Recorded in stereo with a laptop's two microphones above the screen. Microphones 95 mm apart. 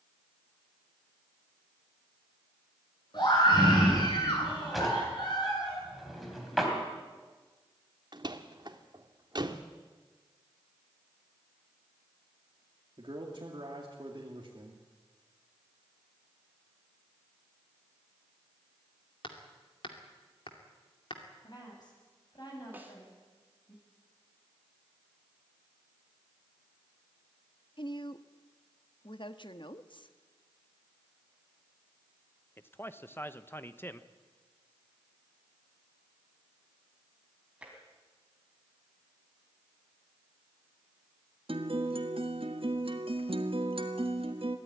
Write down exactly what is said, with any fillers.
The girl turned her eyes toward the Englishman. Perhaps, but I am not afraid. Can you... without your notes? It's twice the size of Tiny Tim.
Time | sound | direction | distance
3.1 | a scream | 50° left (ahead or behind) | 9.5 m
4.7 | a drawer | centre (ahead or behind) | 3 m
8.1 | a door slam | 50° right (ahead or behind) | 1.7 m
13.0 | a man speaking | 50° right (ahead or behind) | 2.5 m
19.2 | hammering | 65° left (ahead or behind) | 2.5 m
21.4 | a woman speaking | 45° left (ahead or behind) | 7 m
22.7 | a snare drum | 20° right (ahead or behind) | 1.9 m
27.8 | a woman speaking | 55° left (ahead or behind) | 1.3 m
32.6 | a man speaking | 25° left (ahead or behind) | 1.0 m
37.6 | tapping | 10° right (ahead or behind) | 3 m
41.5 | a guitar | 70° right (ahead or behind) | 1.5 m